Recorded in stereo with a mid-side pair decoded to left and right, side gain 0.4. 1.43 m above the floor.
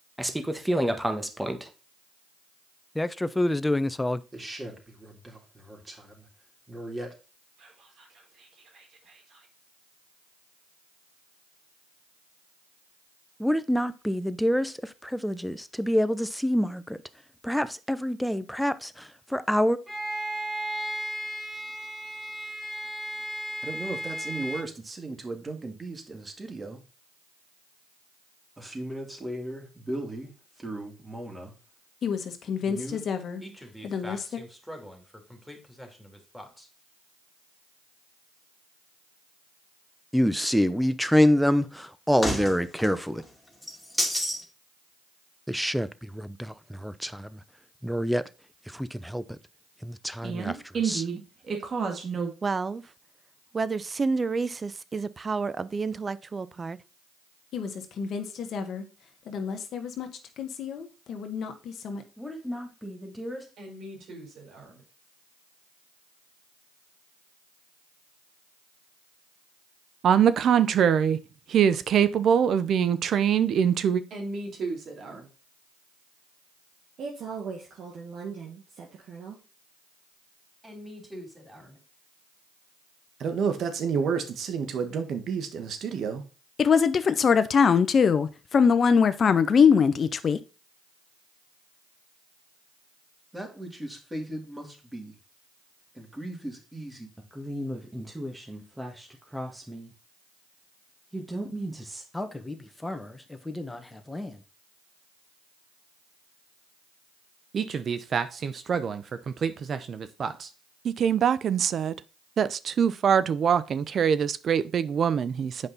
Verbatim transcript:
I speak with feeling upon this point. The extra food is doing us all. They shan't be rubbed out in our time, nor yet. Would it not be the dearest of privileges to be able to see Margaret, perhaps every day, perhaps for hours? I don't know if that's any worse than sitting to a drunken beast in a studio. A few minutes later, Billy, through Mona, he was as convinced as ever. Each of these facts seemed struggling for complete possession of his thoughts. You see, we trained them all very carefully. They shan't be rubbed out in our time, nor yet, if we can help it, in the time and, after us. Indeed, it caused no... Twelve. Whether synderesis is a power of the intellectual part. He was as convinced as ever that unless there was much to conceal, there would not be so much. Would it not be the dearest? And me too, said Aramis. On the contrary, he is capable of being trained into... Re- and me too, said Aramis. It's always cold in London, said the Colonel. And me too, said Aramis. I don't know if that's any worse than sitting to a drunken beast in a studio. It was a different sort of town, too, from the one where Farmer Green went each week. That which is fated must be, and grief is easy. A gleam of intuition flashed across me. You don't mean to... S- How could we be farmers if we did not have land? Each of these facts seemed struggling for complete possession of his thoughts. He came back and said, "That's too far to walk and carry this great big woman," he said.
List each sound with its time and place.
0.2 s a man speaking: 5° right, 1.4 m
3.0 s a man speaking: 15° left, 0.5 m
4.3 s a man speaking: 25° right, 3.5 m
7.6 s whispering: 70° right, 4 m
13.4 s a woman speaking: 5° left, 0.7 m
19.9 s a violin: straight ahead, 4 m
23.6 s a man speaking: 30° right, 2 m
28.6 s a man speaking: 20° right, 3.5 m
32.0 s a woman speaking: 60° left, 1.6 m
33.4 s a man speaking: 5° left, 3 m
40.1 s a man speaking: straight ahead, 0.9 m
42.2 s keys jangling: 10° left, 2.5 m
45.5 s a man speaking: straight ahead, 0.6 m
50.2 s a woman speaking: 45° right, 1.9 m
52.4 s a woman speaking: 30° right, 0.6 m
57.5 s a woman speaking: 70° left, 1.4 m
62.2 s a woman speaking: 10° left, 3 m
63.6 s a woman speaking: 70° right, 4.5 m
70.0 s a woman speaking: 65° right, 0.8 m
74.1 s a woman speaking: 60° right, 3 m
77.0 s a woman speaking: 65° right, 1.9 m
80.6 s a woman speaking: 15° right, 4 m
83.2 s a man speaking: 65° right, 1.6 m
86.6 s a woman speaking: 50° left, 0.6 m
93.3 s a man speaking: 15° right, 3.5 m
97.2 s a woman speaking: 10° right, 1.8 m
102.1 s a man speaking: 10° left, 1.6 m
107.5 s a man speaking: 50° right, 0.7 m
110.8 s a woman speaking: 60° right, 0.5 m
112.4 s a woman speaking: 55° right, 0.6 m